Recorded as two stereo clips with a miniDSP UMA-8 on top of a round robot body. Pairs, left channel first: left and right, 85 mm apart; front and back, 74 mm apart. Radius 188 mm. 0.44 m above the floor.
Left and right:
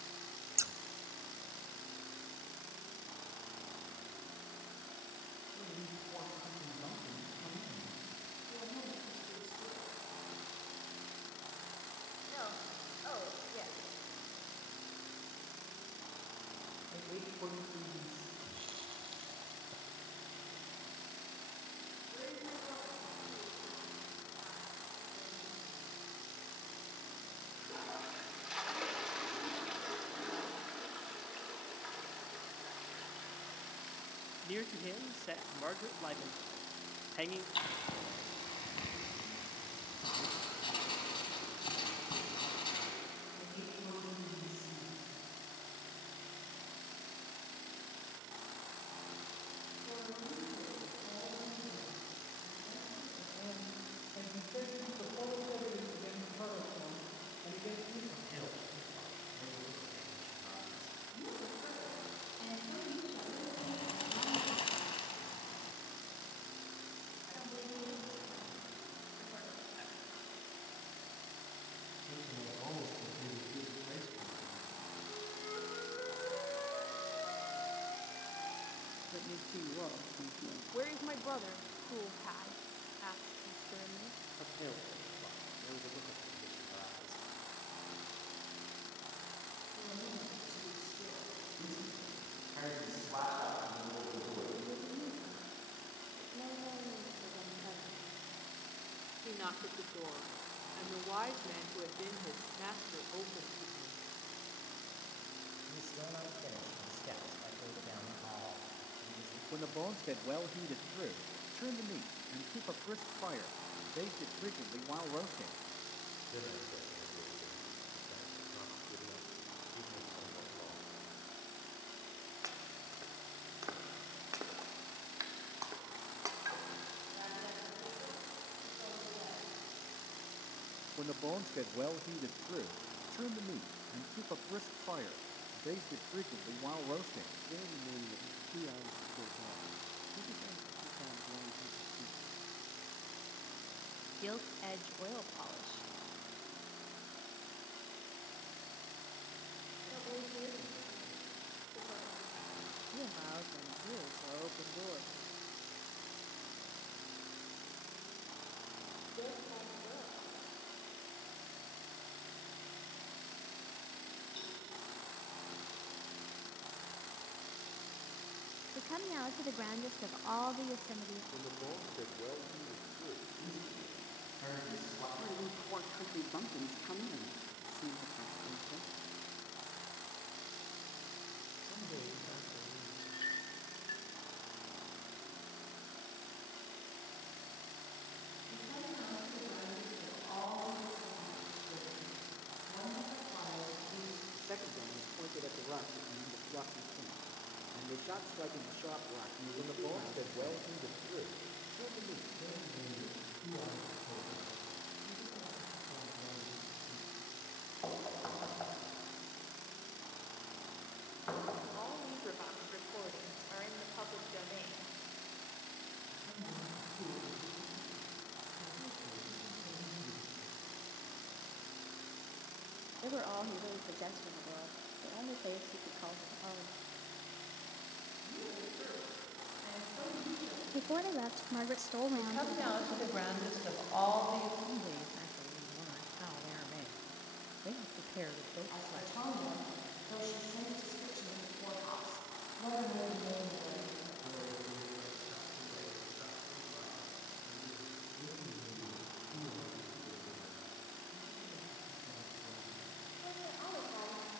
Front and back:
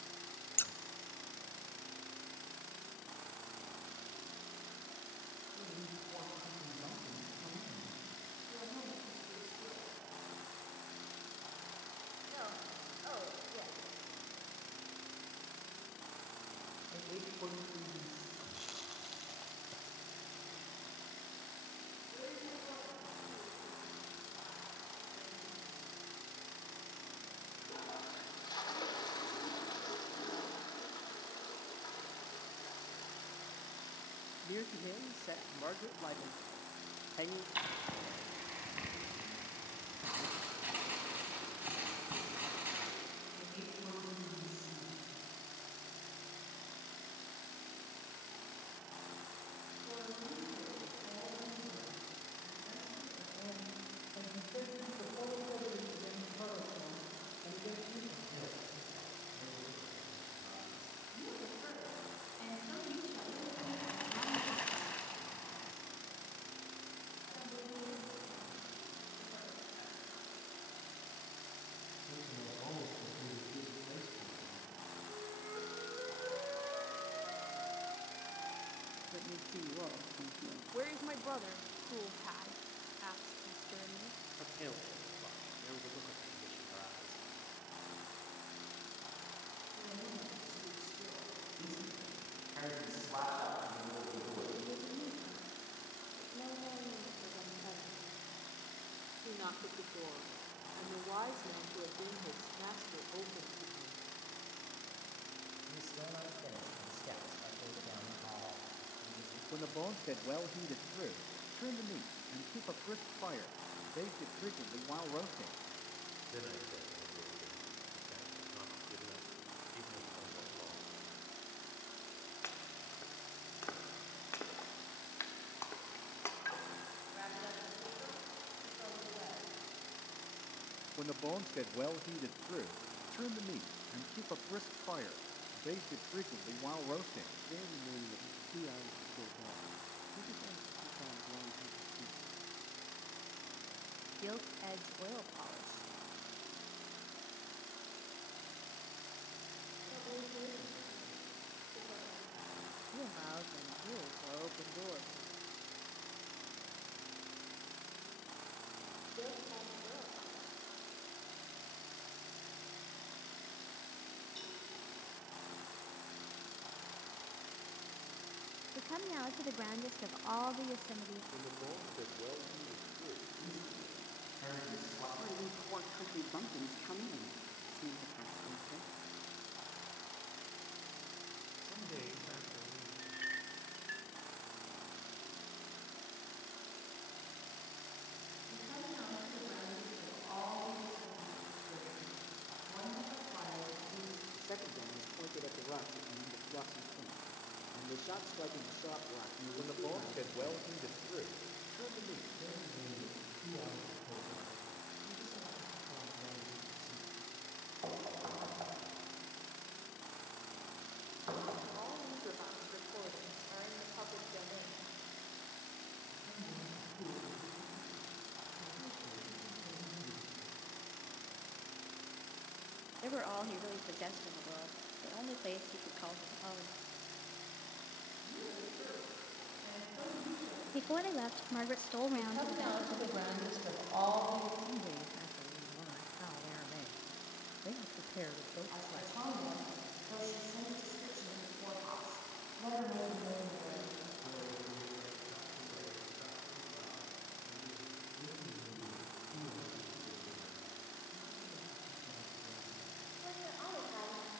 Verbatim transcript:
Near to him sat Margaret Liebenthal, hanging. For Wednesday, all will be well. And, and he said the formal evidence against Charleston and against you. Hill. Oh, no look of him, she promised. You have heard, and from you shall live a peace of nine. I don't believe he is disappointed. The court will decide the topic. Listen, I was almost completed Jesus Christ speaking. Let me see you off, Goofy. Where is my brother, cruel hag? Asked he sternly. Her pale cheek flushed. There was a look of anguish in her eyes. For a moment, stood still. Instantly, Harrington slashed out through the middle of the door. Eureka! But no longer for one another. He knocked at the door, and the wise man who had been his master opened to him. He was still not finished when steps echoed down the hall. But he was re- when the bones fed well heated through, trim the meat and keep a brisk fire. Baste it frequently while roasting. Then I said, my dear friend, the task is not good enough, even if somewhat long. Wrap it up in paper and throw it away. When the bones fed well heated through, trim the meat and keep a brisk fire. Baste it frequently while roasting. There remained at least three hours before dark. He decided to keep on as long as he could see. Gilt edge oil polish. I don't believe he is disappointed. The court will decide the topic. Your mouth and his are open doors. Gilt edge oil polish. We come now to the grandest of all the Yosemite. When the bones fed well heated through, instantly, Harrington slapped. Where you poor country bumpkins come in, sneered the tax collector. Some days after a week. We come now to the grandest of all the Yosemite excursions, one that requires at least. The second gun was pointed at the rocks at the end of Flotsam Point, and they shot striking a sharp rock nearly when the bones fed well heated through, trim the meat. There remained at least two hours before dark. He decided to keep on as long as he could see. All LibriVox recordings are in the public domain. I find you're not the fool I took you to be. So here's to a good recording of you. They were all he really possessed in the world. The only place he could call his own. You have heard, and so you shall. Before they left, Margaret stole round. Come now to the grandest of all the. Some days after we've learned how they are made, they are prepared of goat's As flesh. As for Tonya, though she sends descriptions to the courthouse, never made the making of anything. So we have but tucked away the custom love, and this. There remained at least two hours before dark. He decided to keep on as long as he could see. What's your eye, guys?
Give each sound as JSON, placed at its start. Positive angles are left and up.
{"t": 0.6, "sound": "scissors", "azimuth_deg": -45, "distance_m": 0.7}
{"t": 5.5, "sound": "a woman speaking", "azimuth_deg": 145, "distance_m": 3.5}
{"t": 8.5, "sound": "a woman speaking", "azimuth_deg": 105, "distance_m": 5.5}
{"t": 12.3, "sound": "a woman speaking", "azimuth_deg": 145, "distance_m": 3.5}
{"t": 16.9, "sound": "a woman speaking", "azimuth_deg": -140, "distance_m": 2.5}
{"t": 18.4, "sound": "chewing", "azimuth_deg": -95, "distance_m": 1.3}
{"t": 22.1, "sound": "a woman speaking", "azimuth_deg": 5, "distance_m": 7.5}
{"t": 27.6, "sound": "a toilet flushing", "azimuth_deg": -5, "distance_m": 1.7}
{"t": 34.4, "sound": "a man speaking", "azimuth_deg": 0, "distance_m": 1.0}
{"t": 37.5, "sound": "writing", "azimuth_deg": 115, "distance_m": 3.0}
{"t": 43.4, "sound": "a woman speaking", "azimuth_deg": 95, "distance_m": 7.5}
{"t": 49.9, "sound": "a woman speaking", "azimuth_deg": 115, "distance_m": 9.5}
{"t": 53.4, "sound": "a man speaking", "azimuth_deg": 35, "distance_m": 3.5}
{"t": 58.1, "sound": "a man speaking", "azimuth_deg": -175, "distance_m": 5.0}
{"t": 61.1, "sound": "a woman speaking", "azimuth_deg": 65, "distance_m": 5.5}
{"t": 63.6, "sound": "a bird", "azimuth_deg": 75, "distance_m": 0.9}
{"t": 67.3, "sound": "a woman speaking", "azimuth_deg": 10, "distance_m": 5.5}
{"t": 72.0, "sound": "a man speaking", "azimuth_deg": 5, "distance_m": 4.0}
{"t": 75.1, "sound": "a flute", "azimuth_deg": 140, "distance_m": 3.5}
{"t": 79.1, "sound": "a man speaking", "azimuth_deg": 145, "distance_m": 1.4}
{"t": 80.7, "sound": "a woman speaking", "azimuth_deg": 120, "distance_m": 0.8}
{"t": 84.4, "sound": "a man speaking", "azimuth_deg": 75, "distance_m": 2.0}
{"t": 89.8, "sound": "a woman speaking", "azimuth_deg": 135, "distance_m": 7.0}
{"t": 91.6, "sound": "a man speaking", "azimuth_deg": -135, "distance_m": 6.5}
{"t": 94.5, "sound": "a woman speaking", "azimuth_deg": -45, "distance_m": 2.0}
{"t": 99.2, "sound": "a woman speaking", "azimuth_deg": -165, "distance_m": 1.6}
{"t": 105.7, "sound": "a man speaking", "azimuth_deg": -145, "distance_m": 3.5}
{"t": 109.5, "sound": "a man speaking", "azimuth_deg": -20, "distance_m": 1.1}
{"t": 116.3, "sound": "a man speaking", "azimuth_deg": 115, "distance_m": 2.5}
{"t": 122.4, "sound": "chopping", "azimuth_deg": -50, "distance_m": 2.0}
{"t": 127.1, "sound": "a woman speaking", "azimuth_deg": -105, "distance_m": 4.5}
{"t": 131.0, "sound": "a man speaking", "azimuth_deg": -70, "distance_m": 0.9}
{"t": 137.4, "sound": "a man speaking", "azimuth_deg": -65, "distance_m": 1.0}
{"t": 144.1, "sound": "a woman speaking", "azimuth_deg": 160, "distance_m": 0.9}
{"t": 149.8, "sound": "a woman speaking", "azimuth_deg": 180, "distance_m": 2.5}
{"t": 152.9, "sound": "a man speaking", "azimuth_deg": -115, "distance_m": 1.0}
{"t": 159.1, "sound": "a woman speaking", "azimuth_deg": 85, "distance_m": 2.5}
{"t": 164.4, "sound": "a cowbell", "azimuth_deg": 85, "distance_m": 5.0}
{"t": 168.8, "sound": "a woman speaking", "azimuth_deg": -145, "distance_m": 0.7}
{"t": 171.3, "sound": "a man speaking", "azimuth_deg": 145, "distance_m": 1.7}
{"t": 173.4, "sound": "a man speaking", "azimuth_deg": 50, "distance_m": 5.0}
{"t": 175.2, "sound": "a woman speaking", "azimuth_deg": 45, "distance_m": 1.8}
{"t": 181.6, "sound": "a man speaking", "azimuth_deg": 80, "distance_m": 2.5}
{"t": 183.0, "sound": "a clink", "azimuth_deg": 115, "distance_m": 1.0}
{"t": 188.5, "sound": "a woman speaking", "azimuth_deg": 110, "distance_m": 8.0}
{"t": 194.3, "sound": "a man speaking", "azimuth_deg": -30, "distance_m": 1.8}
{"t": 199.6, "sound": "a man speaking", "azimuth_deg": -70, "distance_m": 2.0}
{"t": 202.3, "sound": "a man speaking", "azimuth_deg": 90, "distance_m": 4.0}
{"t": 207.8, "sound": "knocking", "azimuth_deg": 160, "distance_m": 3.5}
{"t": 211.7, "sound": "a woman speaking", "azimuth_deg": 150, "distance_m": 2.5}
{"t": 216.1, "sound": "a man speaking", "azimuth_deg": -20, "distance_m": 7.0}
{"t": 223.0, "sound": "a woman speaking", "azimuth_deg": -85, "distance_m": 1.4}
{"t": 228.2, "sound": "a woman speaking", "azimuth_deg": -150, "distance_m": 8.5}
{"t": 230.7, "sound": "a woman speaking", "azimuth_deg": -65, "distance_m": 0.9}
{"t": 232.2, "sound": "a woman speaking", "azimuth_deg": 165, "distance_m": 3.5}
{"t": 234.6, "sound": "a man speaking", "azimuth_deg": -35, "distance_m": 1.1}
{"t": 238.7, "sound": "a woman speaking", "azimuth_deg": 130, "distance_m": 5.5}
{"t": 244.2, "sound": "a man speaking", "azimuth_deg": -25, "distance_m": 7.0}
{"t": 248.1, "sound": "a man speaking", "azimuth_deg": 20, "distance_m": 7.0}
{"t": 253.2, "sound": "a woman speaking", "azimuth_deg": 70, "distance_m": 3.0}